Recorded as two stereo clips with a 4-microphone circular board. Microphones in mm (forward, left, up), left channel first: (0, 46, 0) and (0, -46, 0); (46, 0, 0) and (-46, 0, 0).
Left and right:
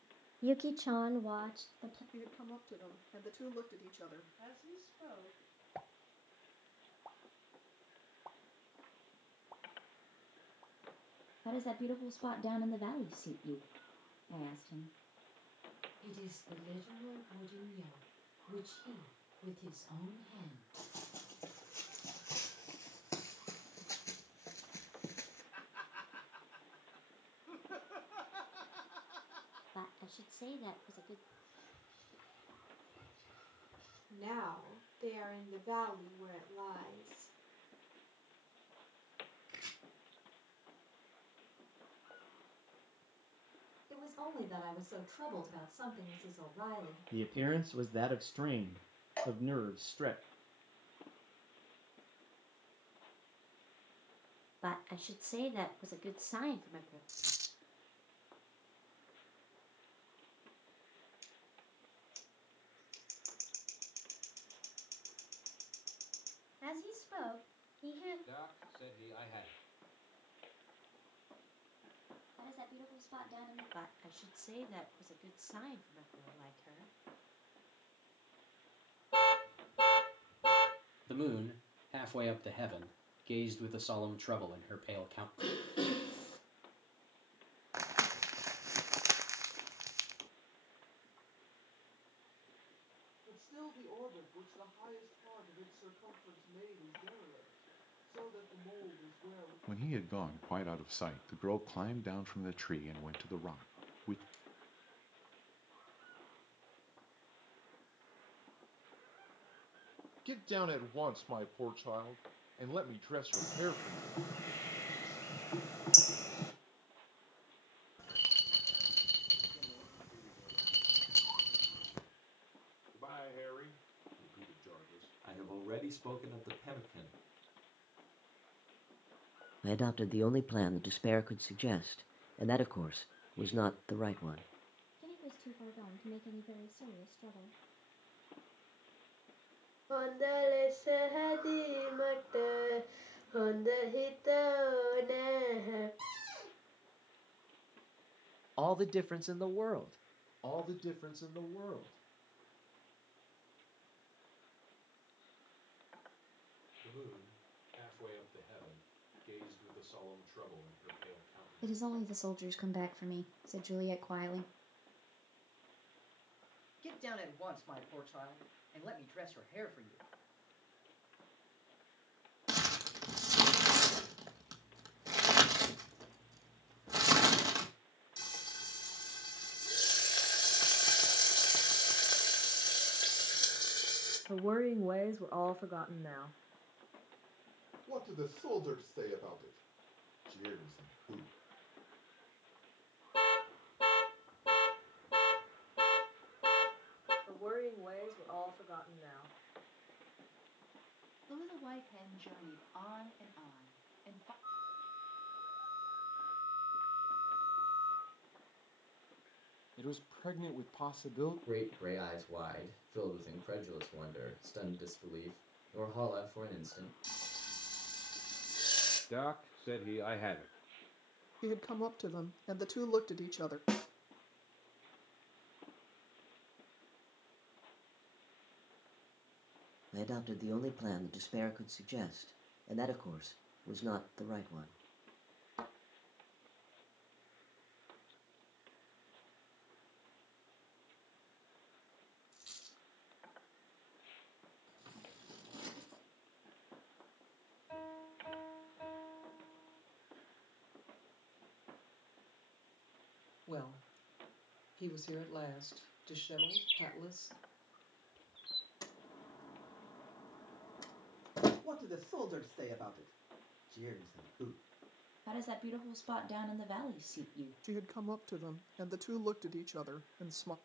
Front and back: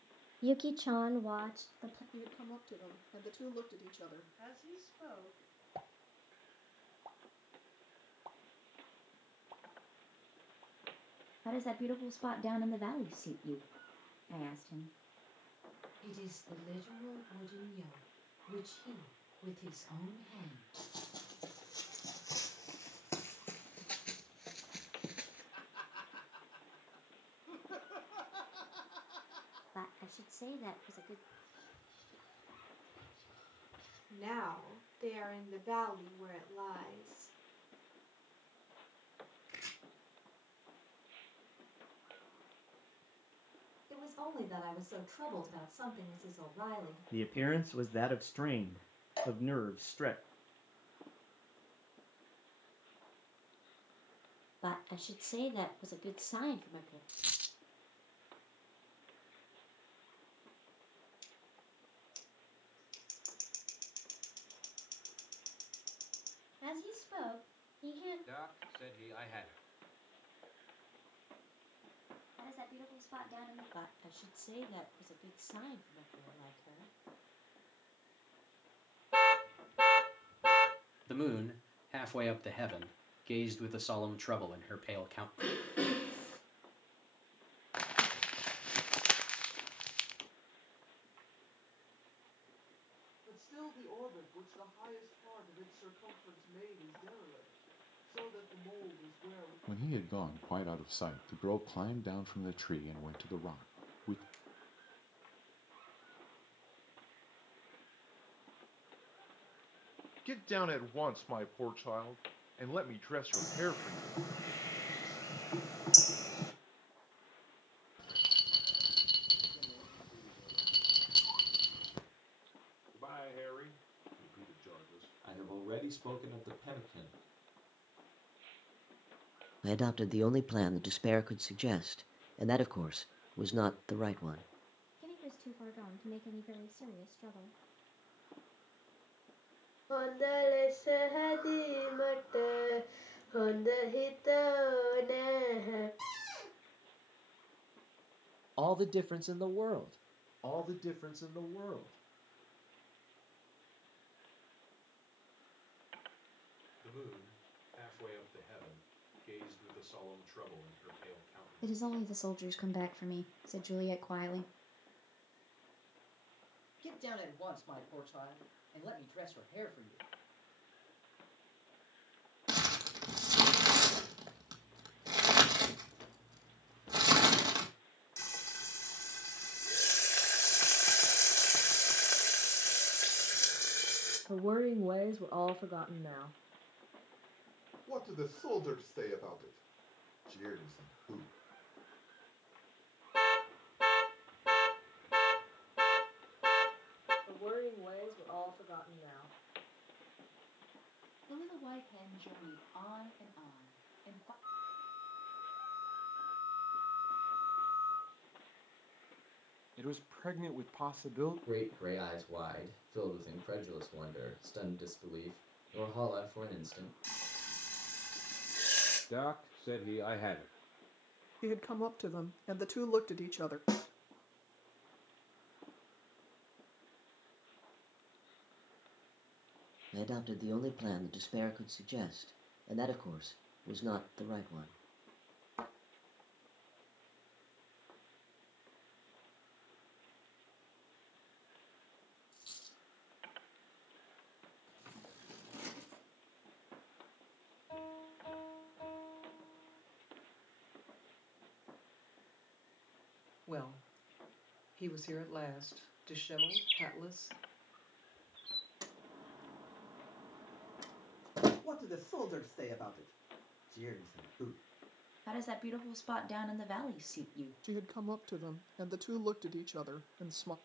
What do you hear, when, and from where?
0.4 s a woman speaking: 160° right, 0.6 m; by 2.0 s 120° right, 2 m
2.1 s a woman speaking: 20° left, 2 m
4.4 s a woman speaking: 100° right, 6.5 m
5.8 s a pop: 165° right, 0.7 m
11.4 s a woman speaking: 75° left, 1.3 m
16.0 s a woman speaking: 90° right, 4 m
20.7 s running footsteps: 25° left, 2.5 m; by 25.4 s 125° left, 1.5 m
25.5 s laughter: 20° left, 3.5 m
29.7 s a woman speaking: 55° left, 1.7 m
31.3 s whispering: 15° left, 4 m
34.1 s a woman speaking: 105° right, 5 m
39.5 s chopping: 130° right, 2.5 m
43.9 s a woman speaking: 135° right, 5 m
47.1 s a man speaking: 65° right, 1.0 m
49.2 s dripping: 15° left, 4 m
54.6 s a woman speaking: 20° right, 2.5 m
57.1 s a dropped coin: 120° right, 0.8 m
61.2 s scissors: 35° right, 2.0 m
66.6 s a woman speaking: 150° right, 2 m
68.3 s a man speaking: 80° left, 3 m
72.4 s a woman speaking: 120° right, 4 m
73.7 s a woman speaking: 10° right, 2.5 m
79.1 s an alarm: 105° left, 1.7 m
81.1 s a man speaking: 90° right, 2 m
85.4 s throat clearing: 75° left, 2 m
87.7 s crumpling: 70° right, 0.5 m
93.3 s a woman speaking: 85° right, 4.5 m
99.7 s a man speaking: 10° left, 0.8 m
104.3 s a finger snap: 80° left, 2 m
110.2 s a man speaking: 75° right, 1.0 m
113.3 s a bird: 40° left, 1.7 m
118.0 s a rattle: 30° left, 0.9 m
122.9 s a man speaking: 40° left, 2.5 m
125.2 s a man speaking: 145° right, 2.5 m
129.6 s a man speaking: 110° left, 0.6 m
135.0 s a woman speaking: 75° left, 1.6 m
139.9 s singing: 45° right, 1.8 m
146.0 s a cupboard door: 90° right, 5.5 m
148.6 s a man speaking: 170° right, 0.8 m
150.4 s a man speaking: 50° left, 2 m
156.8 s a man speaking: 100° right, 4.5 m
161.6 s a woman speaking: 45° right, 1.5 m
166.8 s a man speaking: 10° left, 2.5 m
172.5 s crumpling: 140° right, 1.6 m
178.2 s frying: 55° left, 2 m
184.3 s a woman speaking: 155° right, 0.9 m
187.9 s a man speaking: 85° right, 3.5 m
193.1 s an alarm: 95° left, 1.5 m
197.3 s a woman speaking: 5° right, 3 m
201.3 s a woman speaking: 5° left, 3.5 m
204.4 s a flute: 135° right, 3 m
209.8 s a man speaking: 110° left, 0.9 m
211.5 s a man speaking: 140° right, 4 m
217.0 s frying: 65° left, 2.5 m
219.1 s a man speaking: 20° left, 0.8 m
221.4 s a woman speaking: 55° left, 0.8 m
223.7 s a snare drum: 10° left, 0.9 m
229.9 s a man speaking: 145° right, 1.4 m
235.6 s a thud: 125° right, 2.5 m
242.3 s a dropped coin: 10° right, 2.5 m
244.7 s scissors: 115° right, 6 m
247.7 s a piano: 10° left, 4 m
253.5 s a woman speaking: 75° left, 2.5 m
256.4 s a bird: 75° left, 3 m
258.8 s a door slam: 135° left, 1.0 m
261.6 s a man speaking: 60° right, 3 m
265.3 s a woman speaking: 85° right, 2.5 m
267.6 s a woman speaking: 140° right, 0.6 m